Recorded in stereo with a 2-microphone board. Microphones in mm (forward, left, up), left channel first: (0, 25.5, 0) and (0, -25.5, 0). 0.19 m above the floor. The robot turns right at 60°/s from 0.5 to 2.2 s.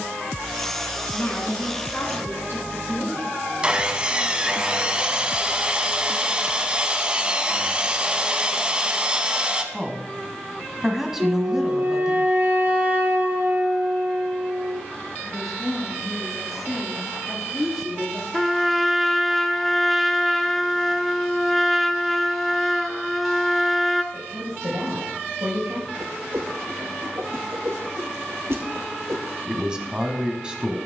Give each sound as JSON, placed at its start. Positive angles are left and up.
{"t": 1.1, "sound": "a woman speaking", "azimuth_deg": 40, "distance_m": 2.0}
{"t": 3.6, "sound": "sawing", "side_deg": -20, "distance_m": 0.9}
{"t": 9.7, "sound": "a woman speaking", "side_deg": -5, "distance_m": 1.4}
{"t": 11.2, "sound": "a flute", "side_deg": -45, "distance_m": 2.5}
{"t": 15.2, "sound": "a woman speaking", "side_deg": 0, "distance_m": 3.5}
{"t": 18.3, "sound": "a trumpet", "side_deg": 0, "distance_m": 0.7}
{"t": 24.1, "sound": "a woman speaking", "side_deg": -70, "distance_m": 4.5}
{"t": 26.0, "sound": "a whoosh", "side_deg": -60, "distance_m": 1.8}
{"t": 29.5, "sound": "a man speaking", "side_deg": -20, "distance_m": 1.4}